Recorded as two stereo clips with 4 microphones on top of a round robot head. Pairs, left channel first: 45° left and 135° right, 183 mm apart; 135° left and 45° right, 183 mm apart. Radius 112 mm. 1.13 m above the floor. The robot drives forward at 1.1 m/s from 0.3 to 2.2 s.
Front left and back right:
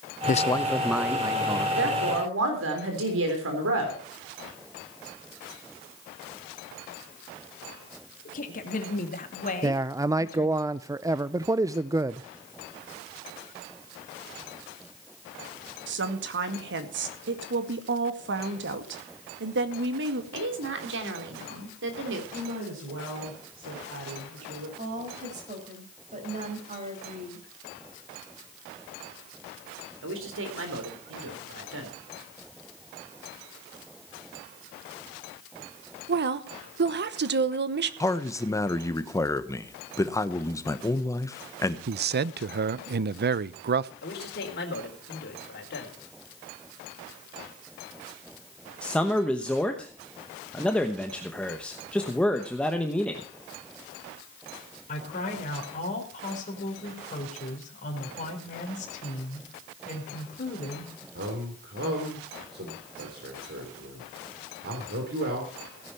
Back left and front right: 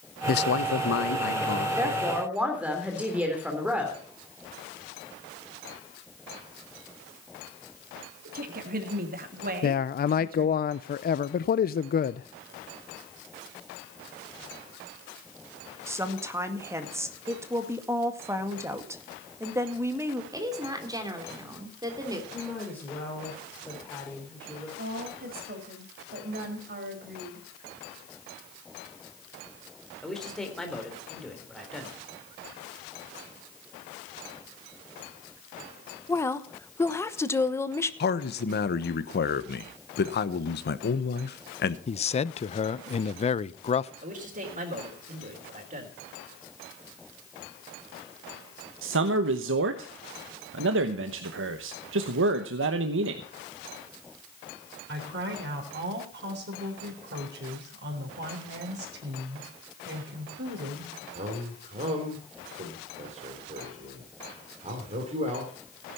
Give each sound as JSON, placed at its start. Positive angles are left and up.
{"t": 0.3, "sound": "a man speaking", "azimuth_deg": 95, "distance_m": 0.7}
{"t": 1.8, "sound": "a woman speaking", "azimuth_deg": -120, "distance_m": 3.5}
{"t": 8.2, "sound": "a woman speaking", "azimuth_deg": 0, "distance_m": 2.5}
{"t": 9.6, "sound": "a man speaking", "azimuth_deg": 155, "distance_m": 0.5}
{"t": 15.9, "sound": "a woman speaking", "azimuth_deg": -120, "distance_m": 2.0}
{"t": 20.3, "sound": "a woman speaking", "azimuth_deg": -115, "distance_m": 3.5}
{"t": 22.3, "sound": "a woman speaking", "azimuth_deg": -145, "distance_m": 5.5}
{"t": 24.8, "sound": "a woman speaking", "azimuth_deg": -85, "distance_m": 5.0}
{"t": 30.0, "sound": "a man speaking", "azimuth_deg": -135, "distance_m": 4.0}
{"t": 36.1, "sound": "a woman speaking", "azimuth_deg": -150, "distance_m": 1.2}
{"t": 38.0, "sound": "a man speaking", "azimuth_deg": 115, "distance_m": 1.2}
{"t": 41.9, "sound": "a man speaking", "azimuth_deg": -165, "distance_m": 0.6}
{"t": 44.0, "sound": "a man speaking", "azimuth_deg": 5, "distance_m": 4.0}
{"t": 48.8, "sound": "a man speaking", "azimuth_deg": -40, "distance_m": 1.1}
{"t": 54.9, "sound": "a woman speaking", "azimuth_deg": -10, "distance_m": 3.5}
{"t": 61.1, "sound": "a man speaking", "azimuth_deg": -100, "distance_m": 3.0}